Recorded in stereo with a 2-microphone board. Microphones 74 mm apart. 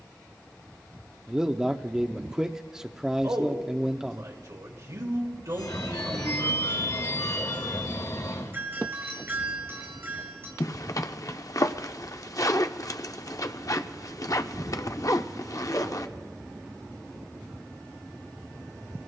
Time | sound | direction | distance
1.3 | a man speaking | 10° right (ahead or behind) | 0.7 m
3.2 | a man speaking | 50° right (ahead or behind) | 4.5 m
5.5 | a phone ringing | 50° left (ahead or behind) | 1.0 m
8.5 | a doorbell | 30° right (ahead or behind) | 4 m
10.6 | a zipper | 50° left (ahead or behind) | 0.6 m
15.7 | a whoosh | 60° left (ahead or behind) | 5 m